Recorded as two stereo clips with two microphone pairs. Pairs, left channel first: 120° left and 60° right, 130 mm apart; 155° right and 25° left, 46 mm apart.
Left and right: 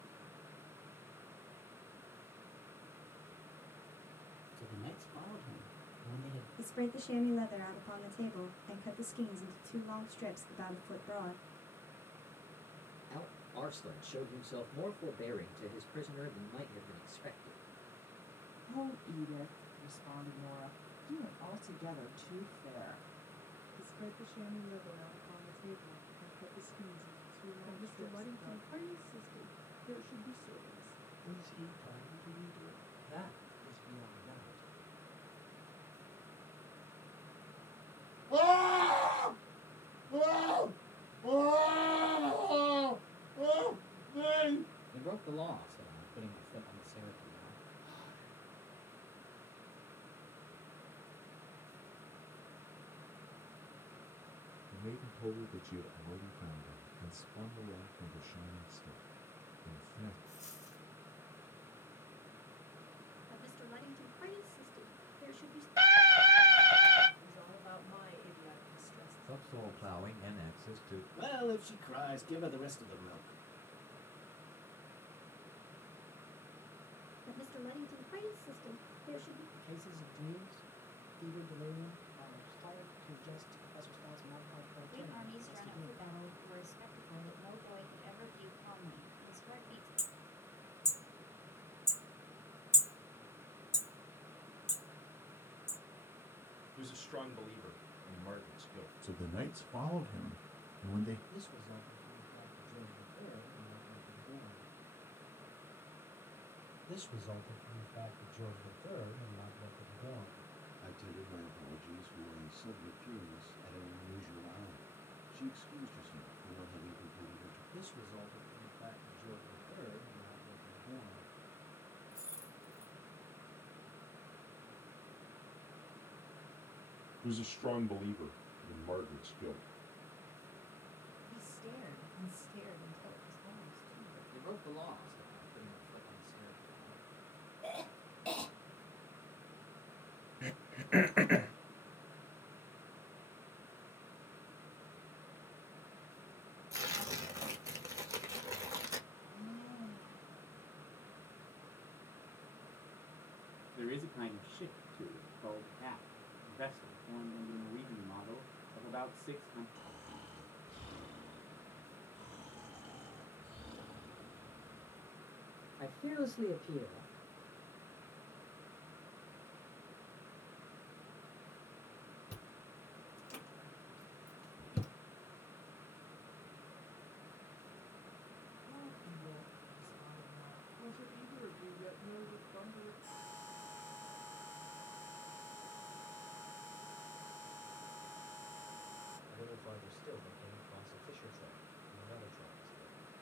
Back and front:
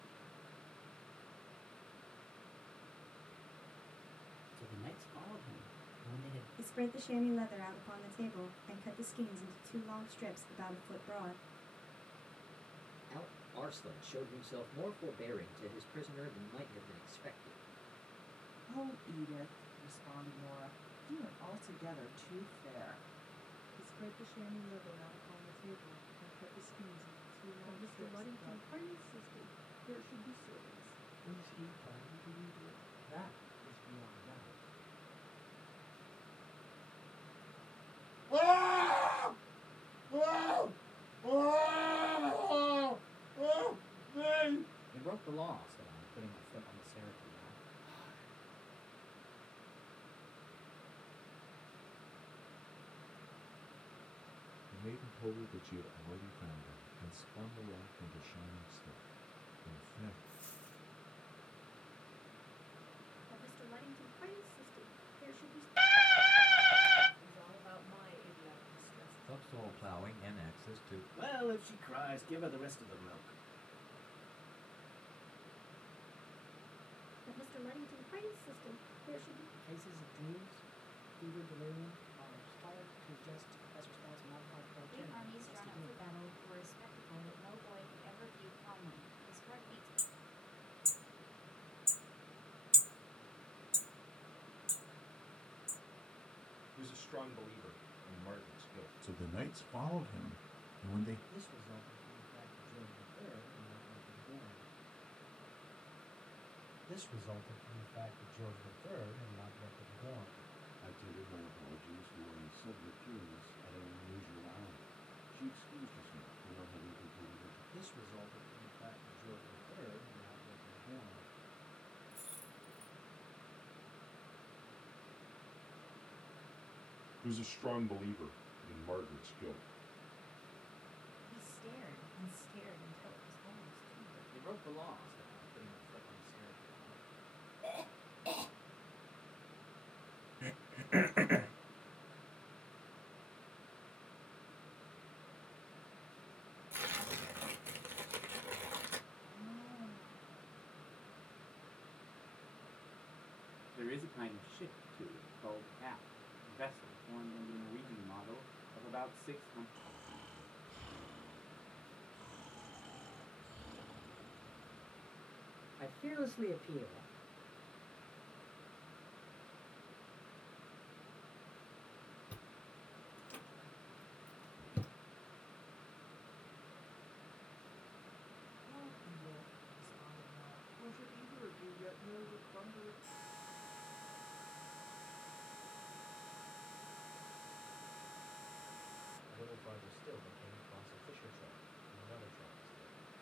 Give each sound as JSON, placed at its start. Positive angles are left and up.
{"t": 4.6, "sound": "a man speaking", "azimuth_deg": 105, "distance_m": 2.0}
{"t": 6.6, "sound": "a woman speaking", "azimuth_deg": 150, "distance_m": 1.3}
{"t": 13.1, "sound": "a man speaking", "azimuth_deg": 85, "distance_m": 1.1}
{"t": 18.7, "sound": "a woman speaking", "azimuth_deg": 120, "distance_m": 1.5}
{"t": 23.8, "sound": "a woman speaking", "azimuth_deg": -5, "distance_m": 1.6}
{"t": 27.7, "sound": "a woman speaking", "azimuth_deg": 60, "distance_m": 1.3}
{"t": 31.2, "sound": "a man speaking", "azimuth_deg": 80, "distance_m": 2.0}
{"t": 33.0, "sound": "a woman speaking", "azimuth_deg": -150, "distance_m": 1.3}
{"t": 38.3, "sound": "a scream", "azimuth_deg": 140, "distance_m": 2.0}
{"t": 44.9, "sound": "a man speaking", "azimuth_deg": 125, "distance_m": 2.0}
{"t": 47.8, "sound": "whispering", "azimuth_deg": 110, "distance_m": 1.4}
{"t": 54.7, "sound": "a man speaking", "azimuth_deg": -25, "distance_m": 1.3}
{"t": 60.3, "sound": "a dropped coin", "azimuth_deg": 145, "distance_m": 1.3}
{"t": 63.3, "sound": "a woman speaking", "azimuth_deg": -160, "distance_m": 1.1}
{"t": 65.8, "sound": "a scream", "azimuth_deg": -80, "distance_m": 1.2}
{"t": 67.2, "sound": "a woman speaking", "azimuth_deg": 65, "distance_m": 2.0}
{"t": 69.3, "sound": "a man speaking", "azimuth_deg": -75, "distance_m": 1.2}
{"t": 71.2, "sound": "a man speaking", "azimuth_deg": 155, "distance_m": 1.3}
{"t": 77.3, "sound": "a woman speaking", "azimuth_deg": 140, "distance_m": 1.7}
{"t": 79.5, "sound": "a man speaking", "azimuth_deg": 120, "distance_m": 1.2}
{"t": 84.9, "sound": "a woman speaking", "azimuth_deg": 120, "distance_m": 2.0}
{"t": 90.0, "sound": "hammering", "azimuth_deg": 135, "distance_m": 1.0}
{"t": 96.8, "sound": "a man speaking", "azimuth_deg": -145, "distance_m": 1.1}
{"t": 99.0, "sound": "a man speaking", "azimuth_deg": -75, "distance_m": 1.1}
{"t": 101.3, "sound": "a man speaking", "azimuth_deg": 90, "distance_m": 1.6}
{"t": 106.9, "sound": "a man speaking", "azimuth_deg": 115, "distance_m": 2.5}
{"t": 110.8, "sound": "a man speaking", "azimuth_deg": -160, "distance_m": 1.6}
{"t": 117.7, "sound": "a man speaking", "azimuth_deg": -5, "distance_m": 1.1}
{"t": 122.1, "sound": "keys jangling", "azimuth_deg": 110, "distance_m": 0.8}
{"t": 127.2, "sound": "a man speaking", "azimuth_deg": 125, "distance_m": 1.8}
{"t": 131.3, "sound": "a woman speaking", "azimuth_deg": -75, "distance_m": 1.1}
{"t": 134.3, "sound": "a man speaking", "azimuth_deg": 85, "distance_m": 1.5}
{"t": 137.6, "sound": "a cough", "azimuth_deg": 45, "distance_m": 1.3}
{"t": 140.4, "sound": "throat clearing", "azimuth_deg": 20, "distance_m": 0.7}
{"t": 146.7, "sound": "tearing paper", "azimuth_deg": 5, "distance_m": 0.5}
{"t": 149.1, "sound": "a blender", "azimuth_deg": 135, "distance_m": 1.7}
{"t": 153.8, "sound": "a man speaking", "azimuth_deg": 135, "distance_m": 1.2}
{"t": 159.8, "sound": "snoring", "azimuth_deg": 130, "distance_m": 2.0}
{"t": 165.8, "sound": "a man speaking", "azimuth_deg": 145, "distance_m": 1.4}
{"t": 172.3, "sound": "chewing", "azimuth_deg": -175, "distance_m": 2.0}
{"t": 178.7, "sound": "a woman speaking", "azimuth_deg": 120, "distance_m": 2.5}
{"t": 180.8, "sound": "a woman speaking", "azimuth_deg": 130, "distance_m": 1.4}
{"t": 183.0, "sound": "a buzzer", "azimuth_deg": 90, "distance_m": 1.6}
{"t": 189.3, "sound": "a man speaking", "azimuth_deg": 80, "distance_m": 1.8}